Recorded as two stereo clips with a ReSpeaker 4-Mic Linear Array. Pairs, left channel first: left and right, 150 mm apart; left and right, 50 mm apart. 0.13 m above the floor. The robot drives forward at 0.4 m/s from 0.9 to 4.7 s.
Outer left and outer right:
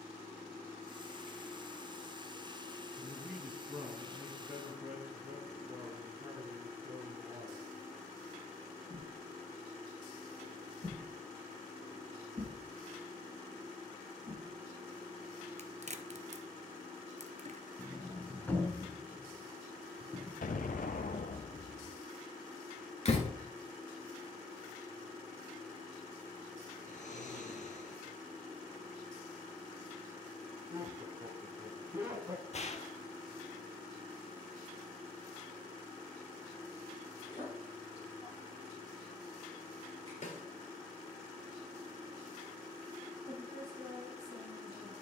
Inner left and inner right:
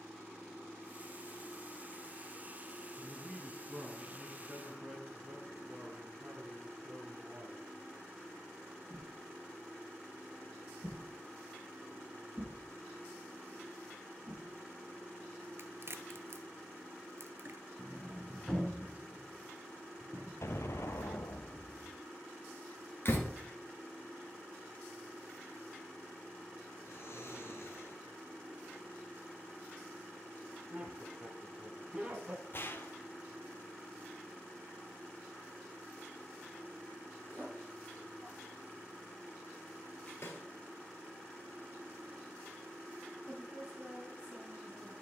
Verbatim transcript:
When the wheat is grown, it makes better bread and milk flour entirely with flow and water.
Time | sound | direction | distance
3.0 | a man speaking | 10° right (ahead or behind) | 2 m
8.9 | a whoosh | 15° right (ahead or behind) | 3 m
15.6 | a crack | 50° right (ahead or behind) | 0.7 m
17.8 | a sliding door | 15° left (ahead or behind) | 1.1 m
20.4 | an explosion | 70° left (ahead or behind) | 0.6 m
23.1 | a door slam | 45° left (ahead or behind) | 1.4 m
26.9 | snoring | 55° left (ahead or behind) | 1.2 m
30.7 | laughter | 20° right (ahead or behind) | 1.2 m
32.5 | a gunshot | 50° left (ahead or behind) | 0.9 m
37.3 | a splash | 25° left (ahead or behind) | 3.5 m
40.2 | a snare drum | 50° left (ahead or behind) | 1.8 m
43.2 | a woman speaking | 25° right (ahead or behind) | 4 m